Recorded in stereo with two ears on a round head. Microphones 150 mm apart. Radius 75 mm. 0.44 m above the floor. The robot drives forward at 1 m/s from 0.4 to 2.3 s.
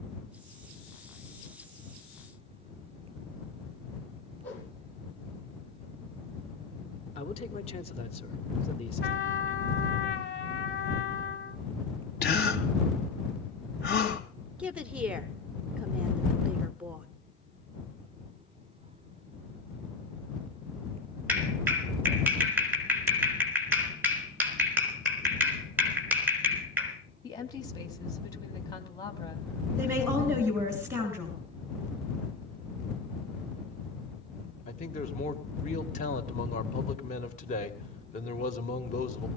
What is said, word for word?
I will take my chance at that, sir. At least. Give it here, commanded the bigger boy. The empty spaces between the candelabra. They may all know you were a scoundrel. I think there's more real talent among our public men of today than there was among those of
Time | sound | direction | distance
4.4 | a whoosh | 10° left (ahead or behind) | 9 m
7.2 | a man speaking | 40° left (ahead or behind) | 1.5 m
9.0 | a trumpet | 70° left (ahead or behind) | 1.9 m
12.2 | a gasp | 75° left (ahead or behind) | 3 m
14.6 | a woman speaking | 10° right (ahead or behind) | 0.9 m
21.3 | a clap | 15° right (ahead or behind) | 4 m
27.2 | a woman speaking | 25° left (ahead or behind) | 2.5 m
29.8 | a woman speaking | 20° right (ahead or behind) | 5.5 m
34.7 | a man speaking | 50° left (ahead or behind) | 2 m